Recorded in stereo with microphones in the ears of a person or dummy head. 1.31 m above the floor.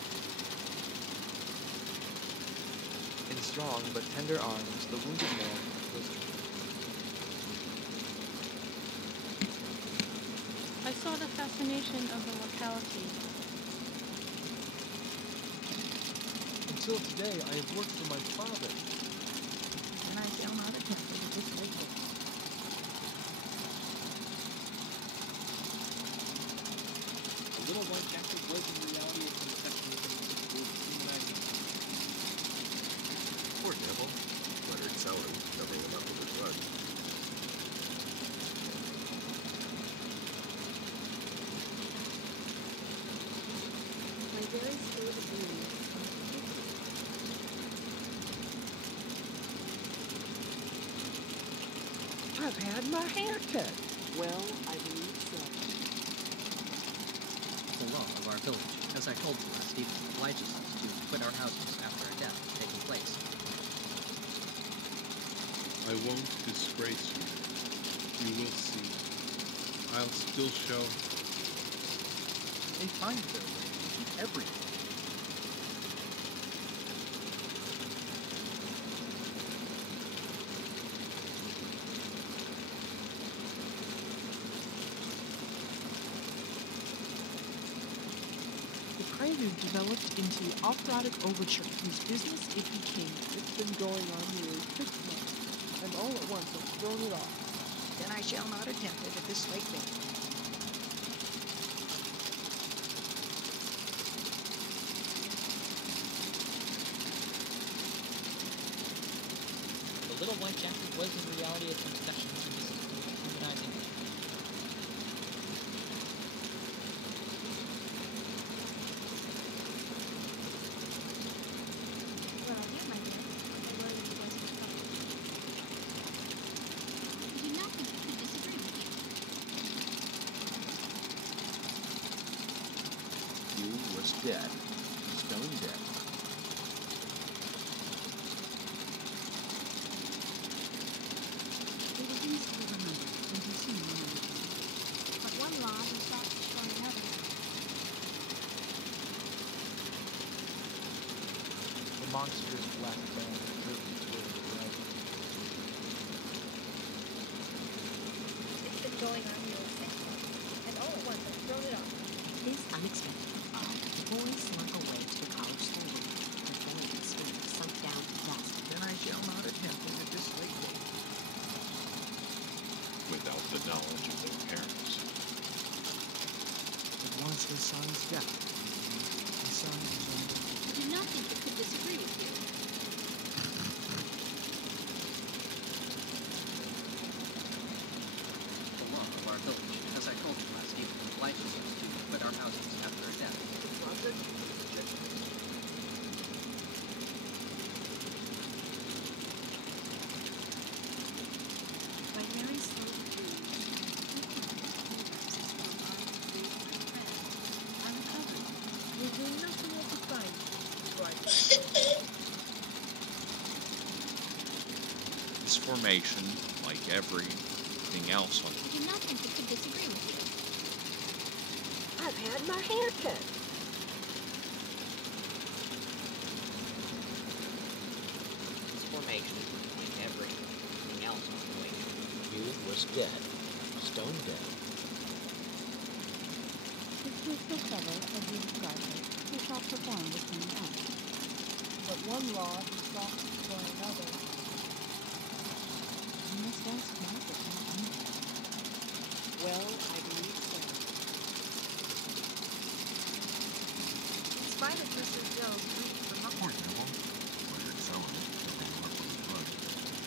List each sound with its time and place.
3.3 s a man speaking: centre (ahead or behind)
5.2 s a gunshot: 5° right (ahead or behind)
9.4 s dripping: 65° left (ahead or behind)
10.8 s a woman speaking: 5° left (ahead or behind)
16.7 s a man speaking: 20° left (ahead or behind)
20.1 s a man speaking: 75° right (ahead or behind)
27.6 s a man speaking: 60° left (ahead or behind)
33.6 s a man speaking: 75° right (ahead or behind)
44.3 s a woman speaking: 50° right (ahead or behind)
52.4 s a woman speaking: centre (ahead or behind)
54.1 s a woman speaking: 10° right (ahead or behind)
57.8 s a man speaking: 70° right (ahead or behind)
65.8 s a man speaking: 55° left (ahead or behind)
72.8 s a man speaking: 10° right (ahead or behind)
89.0 s a woman speaking: 65° left (ahead or behind)
93.3 s a woman speaking: 25° right (ahead or behind)
98.0 s a man speaking: 5° left (ahead or behind)
110.1 s a man speaking: 25° left (ahead or behind)
122.4 s a woman speaking: 70° left (ahead or behind)
127.3 s a woman speaking: 80° right
133.6 s a man speaking: 15° right (ahead or behind)
142.0 s a woman speaking: 65° right (ahead or behind)
145.2 s a woman speaking: 75° left (ahead or behind)
152.0 s a man speaking: 20° left (ahead or behind)
158.6 s a woman speaking: 45° left (ahead or behind)
162.2 s a woman speaking: 80° left
168.7 s a man speaking: 65° left (ahead or behind)
173.1 s a man speaking: 60° left (ahead or behind)
177.0 s a man speaking: 70° right (ahead or behind)
180.7 s a woman speaking: 65° right (ahead or behind)
183.3 s a drill: 15° right (ahead or behind)
188.8 s a man speaking: 80° left
193.6 s a man speaking: 85° right
202.1 s a woman speaking: 85° right
208.9 s a woman speaking: 45° left (ahead or behind)
211.3 s a baby crying: 40° left (ahead or behind)
215.4 s a man speaking: 60° right (ahead or behind)
218.6 s a woman speaking: 75° left (ahead or behind)
222.0 s a woman speaking: 5° left (ahead or behind)
228.7 s a man speaking: 40° left (ahead or behind)
232.3 s a man speaking: 25° left (ahead or behind)
237.0 s a woman speaking: 15° right (ahead or behind)
241.9 s a woman speaking: 20° right (ahead or behind)
246.2 s a woman speaking: 35° left (ahead or behind)
249.4 s a woman speaking: 35° left (ahead or behind)
254.4 s a woman speaking: 80° right
256.4 s a man speaking: 70° right (ahead or behind)